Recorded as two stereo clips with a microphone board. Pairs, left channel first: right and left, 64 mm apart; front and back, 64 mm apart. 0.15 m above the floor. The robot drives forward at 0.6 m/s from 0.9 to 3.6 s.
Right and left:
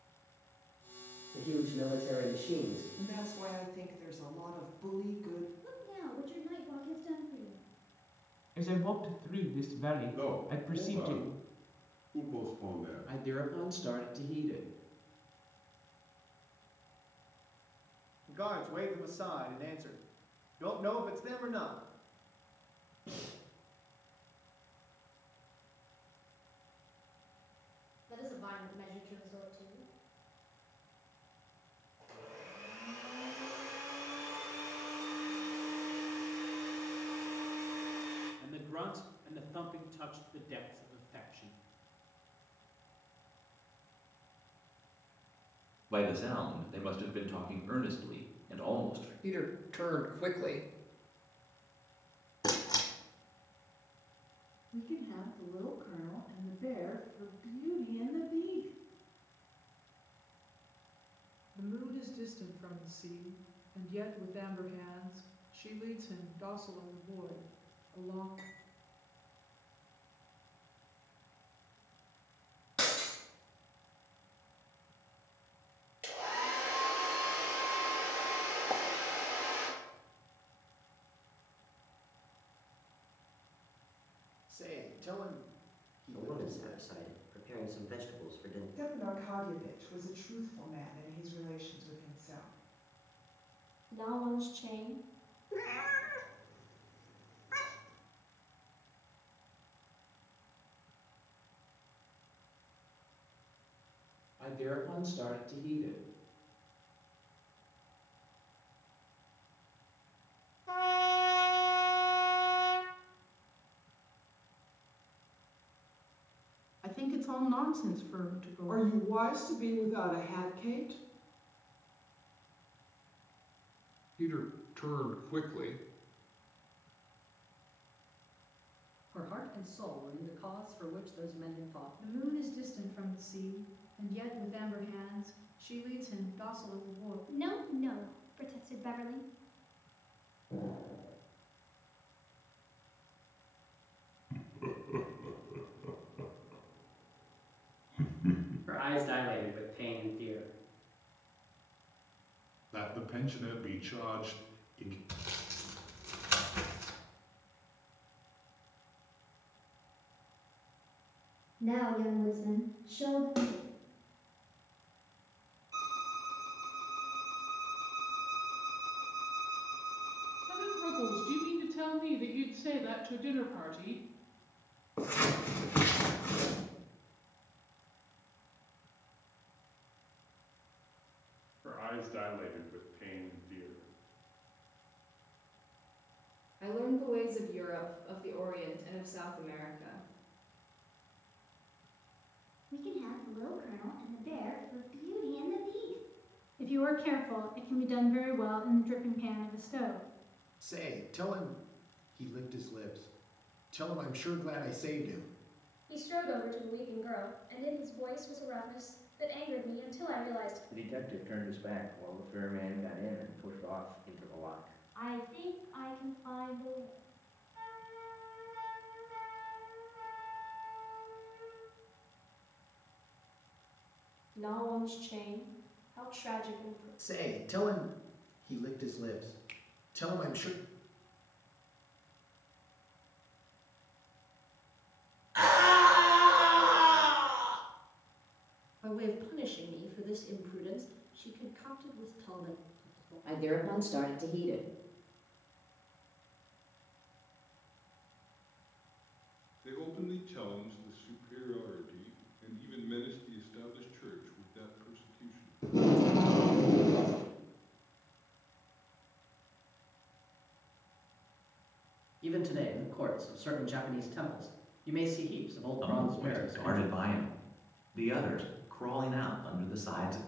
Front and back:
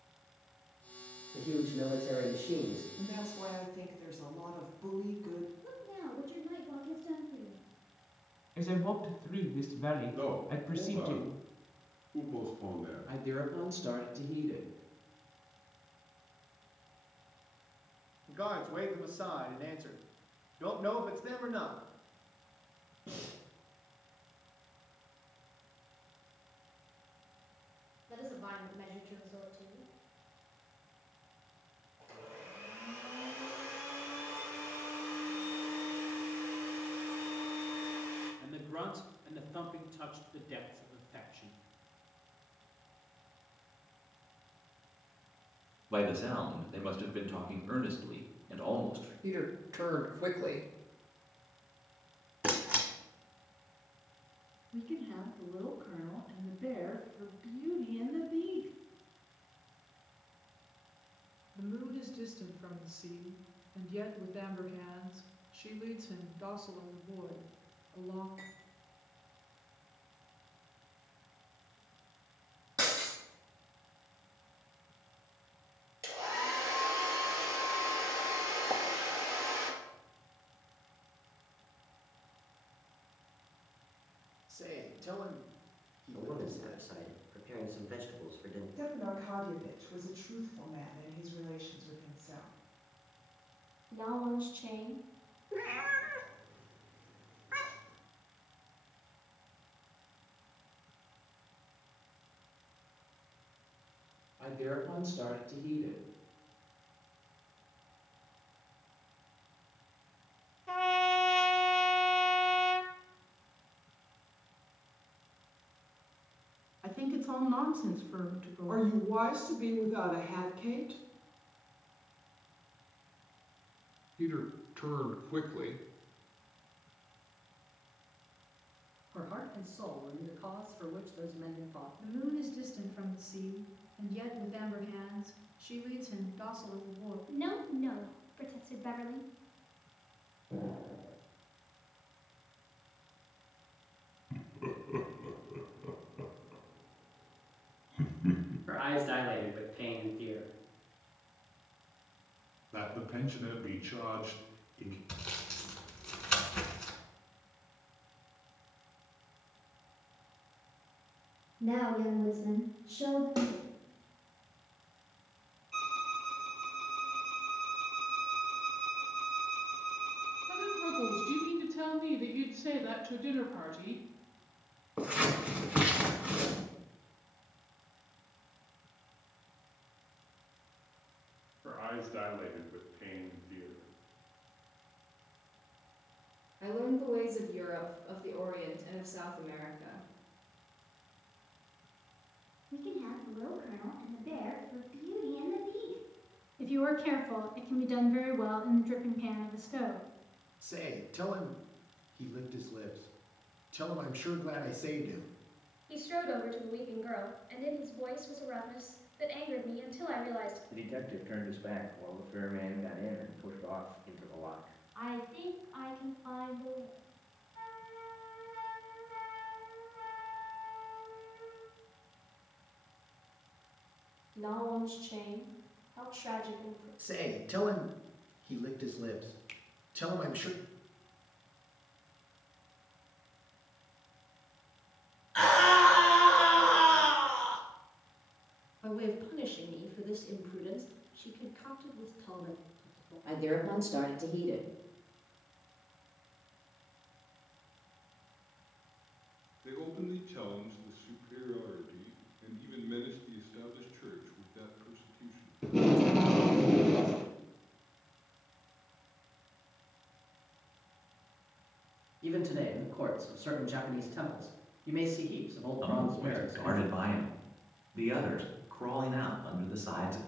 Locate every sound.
1.3 s a man speaking: 120° left, 3 m; by 2.9 s 135° left, 3.5 m
3.0 s a woman speaking: 170° right, 3 m
5.6 s a woman speaking: straight behind, 2.5 m
8.6 s a woman speaking: 45° right, 1.0 m
10.2 s a man speaking: 125° left, 2 m
13.1 s a woman speaking: 170° left, 2 m
18.3 s a man speaking: 120° left, 1.5 m
23.1 s breathing: 135° left, 1.7 m
28.1 s a woman speaking: 155° right, 2 m
32.0 s a blender: 130° left, 3.5 m
38.4 s a man speaking: 125° left, 2.5 m
45.9 s a man speaking: 135° left, 1.6 m
49.2 s a man speaking: straight behind, 2 m
52.4 s a camera shutter: 110° right, 1.7 m
54.7 s a woman speaking: 110° right, 1.9 m
61.5 s a woman speaking: 115° left, 1.5 m
68.4 s cutlery clinking: 130° left, 2 m
72.8 s breaking glass: 175° right, 3.5 m
76.0 s a hair dryer: 150° left, 3 m
78.7 s a pop: 165° left, 1.3 m
84.5 s a man speaking: 150° left, 3 m
86.1 s a man speaking: 150° right, 1.9 m
88.8 s a woman speaking: 165° right, 3 m
93.9 s a woman speaking: 120° left, 3 m
95.5 s a cat meowing: 125° right, 0.9 m
104.4 s a woman speaking: 135° left, 4 m
110.7 s a trumpet: 80° right, 0.5 m
116.8 s a woman speaking: 160° right, 1.2 m
118.7 s a woman speaking: 125° right, 1.1 m
124.2 s a man speaking: 145° right, 1.1 m
129.1 s a man speaking: 150° left, 1.4 m
132.0 s a woman speaking: 120° left, 2.0 m
137.3 s a woman speaking: 40° left, 1.4 m
140.5 s an explosion: 115° right, 1.1 m
144.3 s laughter: 100° right, 1.4 m
148.7 s a man speaking: 120° left, 2.0 m
152.7 s a man speaking: 175° left, 2.0 m
155.1 s sawing: 70° left, 1.2 m
161.6 s a woman speaking: 160° left, 3 m
163.4 s a snare drum: 175° left, 2.5 m
165.7 s a violin: 85° left, 0.8 m
170.5 s a woman speaking: 140° left, 2 m
175.0 s scissors: 125° right, 1.5 m
181.6 s a man speaking: 145° left, 2.5 m
186.6 s a woman speaking: 150° left, 3 m
192.7 s a woman speaking: 175° left, 2.0 m
196.6 s a woman speaking: 90° right, 1.1 m
200.6 s a man speaking: 155° left, 1.5 m
205.9 s a woman speaking: 115° right, 2 m
210.7 s a man speaking: 130° left, 2.5 m
214.9 s a woman speaking: 120° right, 1.5 m
217.5 s a flute: 120° left, 2.5 m
224.3 s a woman speaking: 175° right, 3.5 m
227.0 s a man speaking: 125° right, 1.7 m
229.5 s a finger snap: 95° left, 0.9 m
235.3 s a scream: 80° left, 2 m
238.8 s a woman speaking: 60° left, 1.9 m
243.2 s a woman speaking: 145° left, 2.5 m
249.6 s a man speaking: 160° right, 2.0 m
255.6 s tape being pulled: 95° right, 1.1 m
262.2 s a man speaking: 170° left, 2 m
265.8 s a man speaking: 165° right, 2.5 m